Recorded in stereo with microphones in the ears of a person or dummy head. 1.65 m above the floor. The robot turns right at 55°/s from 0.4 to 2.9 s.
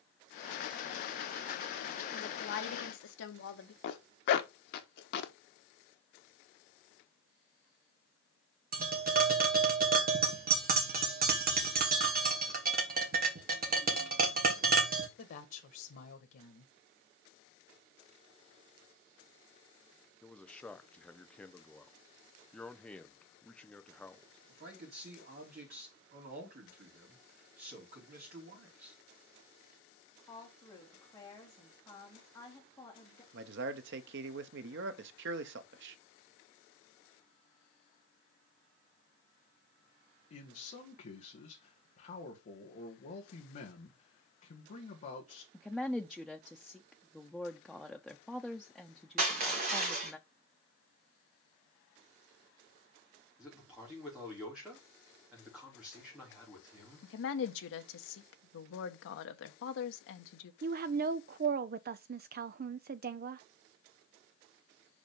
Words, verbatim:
Is it collide against the stone wall? The The bachelor smiled again. It was a shock to have your candle go out. Your own hand reaching out to Howell. If I could see objects unaltered through them, so could Mister Wise. All through the Claires and Proms, I had fought a... My desire to take Katie with me to Europe is purely selfish. In some cases, powerful or wealthy men can bring about... He commanded Judah to seek the Lord God of their fathers and to do the Is it the parting with Alyosha? And the conversation I had with him? He commanded Judah to seek the Lord God of their fathers and to do... You have no quarrel with us, Miss Calhoun, said Dangla.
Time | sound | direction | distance
2.1 | a woman speaking | 50° left | 1.3 m
3.8 | a zipper | 60° left (ahead or behind) | 1.1 m
8.7 | tapping | 50° right (ahead or behind) | 1.0 m
15.2 | a woman speaking | 65° left (ahead or behind) | 1.3 m
20.2 | a man speaking | 5° left (ahead or behind) | 0.6 m
24.5 | a man speaking | 45° right (ahead or behind) | 4 m
30.3 | a woman speaking | 15° left (ahead or behind) | 3.5 m
33.3 | a man speaking | 70° right (ahead or behind) | 1.1 m
40.3 | a man speaking | 40° left (ahead or behind) | 1.5 m
45.5 | a woman speaking | centre (ahead or behind) | 0.6 m
49.2 | crushing | 45° right (ahead or behind) | 1.4 m
53.4 | a man speaking | 5° right (ahead or behind) | 3.5 m
57.0 | a woman speaking | 65° left (ahead or behind) | 0.9 m
60.6 | a woman speaking | 45° right (ahead or behind) | 0.5 m